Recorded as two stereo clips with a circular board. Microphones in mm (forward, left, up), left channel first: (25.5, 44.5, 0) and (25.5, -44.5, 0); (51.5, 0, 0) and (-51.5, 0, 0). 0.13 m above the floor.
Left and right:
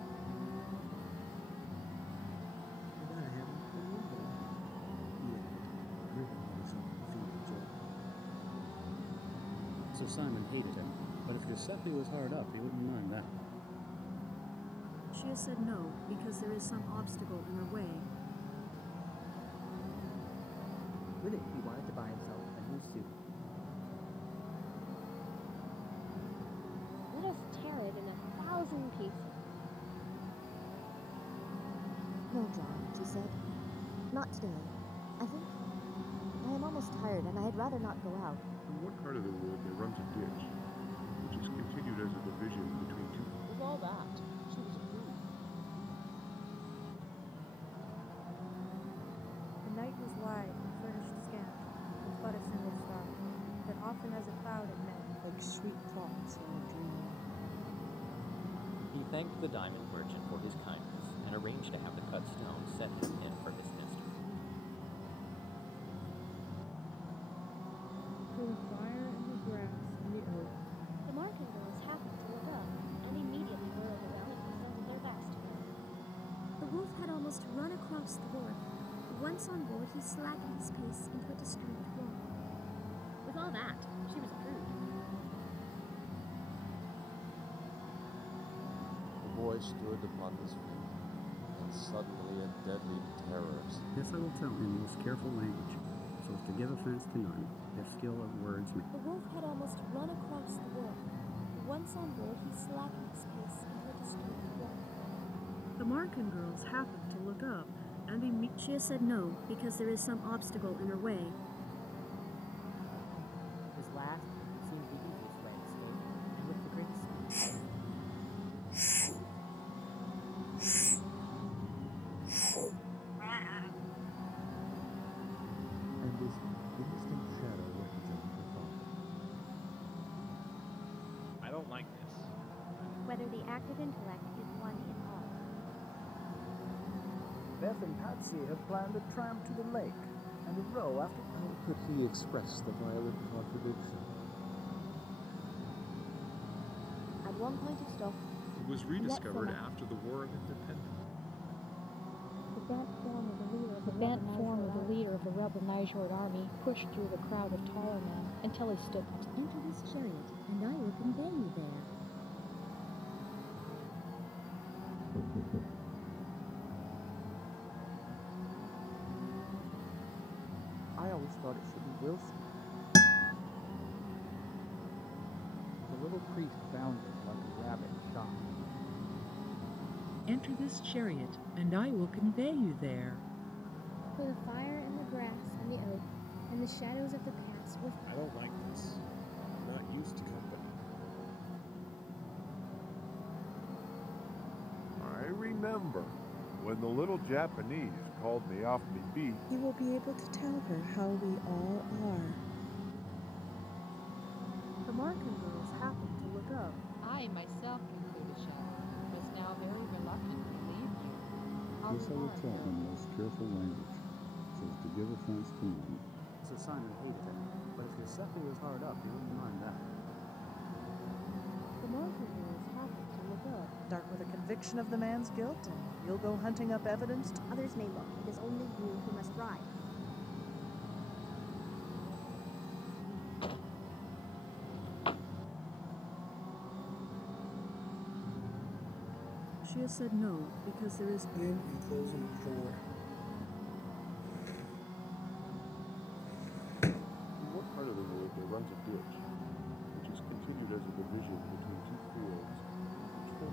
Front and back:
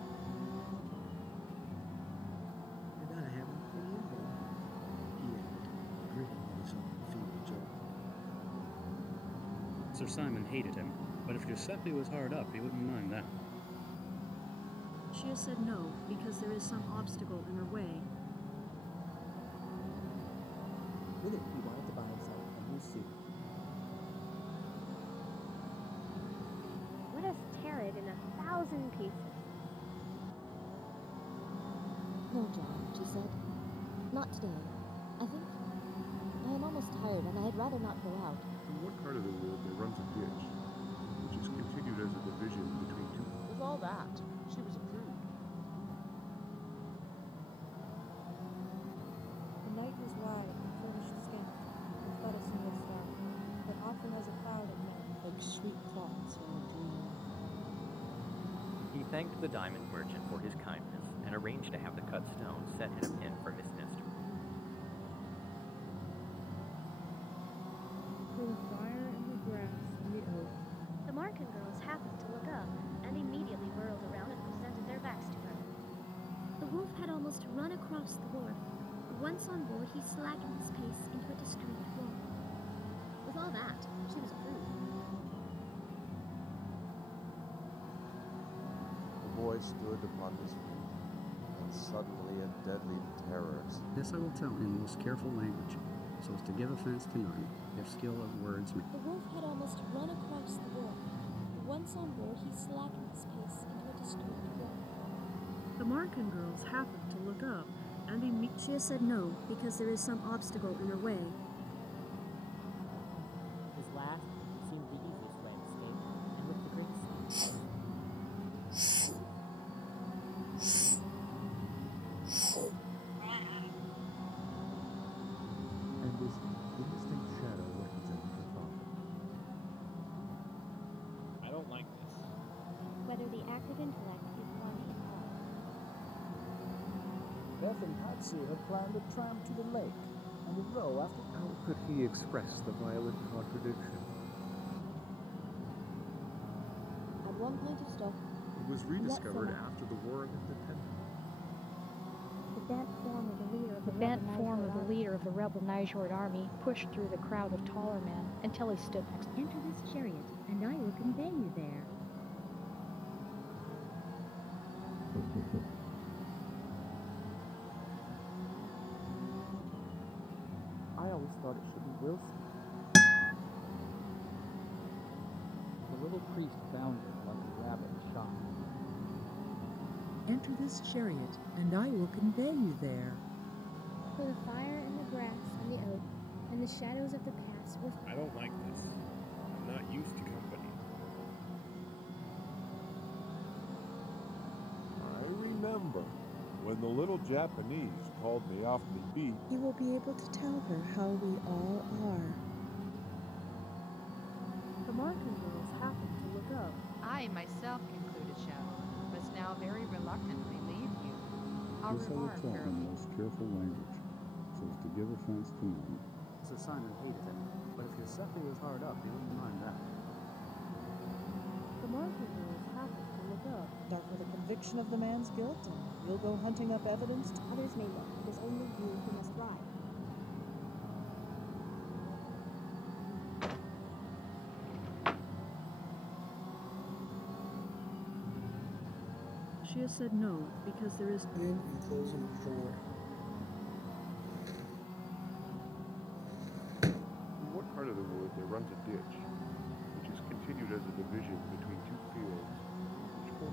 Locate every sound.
3.0 s a man speaking: 85° left
9.9 s a man speaking: 95° right
15.1 s a woman speaking: 110° right
21.2 s a man speaking: 15° left
27.1 s a woman speaking: 110° right
32.3 s a woman speaking: 150° right
38.7 s a man speaking: 140° left
43.5 s a woman speaking: 95° right
49.6 s a woman speaking: 25° left
55.2 s a woman speaking: 140° right
58.9 s a man speaking: 105° left
63.0 s a snare drum: 130° left
68.4 s a woman speaking: 55° left
71.1 s a woman speaking: 90° right
76.6 s a woman speaking: 110° left
83.3 s a woman speaking: 150° right
89.2 s a man speaking: 55° right
94.0 s a man speaking: 80° left
98.9 s a woman speaking: 155° right
105.8 s a woman speaking: 125° left
108.6 s a woman speaking: 40° right
113.8 s a man speaking: 45° left
117.3 s a whoosh: 150° left
123.2 s a cat meowing: 155° left
126.0 s a man speaking: 125° right
131.4 s a man speaking: 10° left
133.1 s a woman speaking: 10° left
137.5 s a man speaking: 20° left
141.3 s a man speaking: 105° left
147.2 s a woman speaking: 165° left
148.6 s a man speaking: 170° left
152.6 s a woman speaking: 75° left
153.9 s a woman speaking: 95° left
159.4 s a woman speaking: 75° right
165.1 s knocking: 165° right
171.0 s a woman speaking: 40° right
172.9 s a guitar: 85° left
175.9 s a man speaking: 40° left
180.3 s a woman speaking: 160° right
184.2 s a woman speaking: 50° left
188.1 s a man speaking: 70° left
195.0 s a man speaking: 20° left
199.5 s a woman speaking: 135° left
204.9 s a woman speaking: 45° right
207.0 s a woman speaking: 90° left
211.9 s a man speaking: 50° left
216.4 s a man speaking: 50° right
221.8 s a woman speaking: 70° left
223.9 s a woman speaking: 175° right
227.5 s a woman speaking: 5° left
233.4 s a drawer: 95° left
239.6 s a woman speaking: 115° right
241.3 s a drawer: 135° left
247.4 s a man speaking: 100° left